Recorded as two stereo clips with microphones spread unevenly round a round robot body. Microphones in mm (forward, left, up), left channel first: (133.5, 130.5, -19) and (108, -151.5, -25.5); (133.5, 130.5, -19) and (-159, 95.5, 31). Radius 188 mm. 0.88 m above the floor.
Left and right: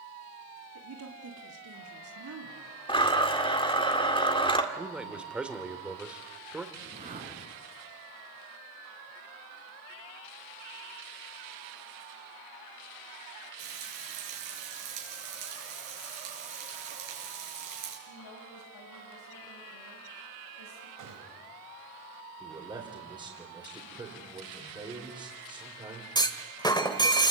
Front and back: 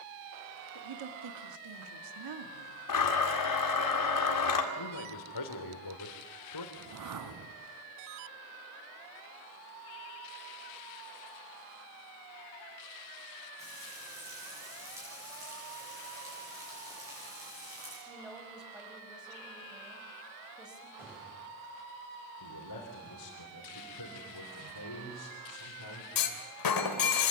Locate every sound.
0.8 s a woman speaking: 145° right, 1.9 m
2.9 s a blender: 10° left, 2 m
4.8 s a man speaking: 10° right, 2.5 m
6.8 s a whoosh: 165° right, 1.8 m
13.6 s frying: 90° right, 6.5 m
18.1 s a woman speaking: 100° left, 5.5 m
21.0 s a gunshot: 85° right, 5 m
22.4 s a man speaking: 20° right, 3.5 m
26.1 s a clunk: 10° left, 2 m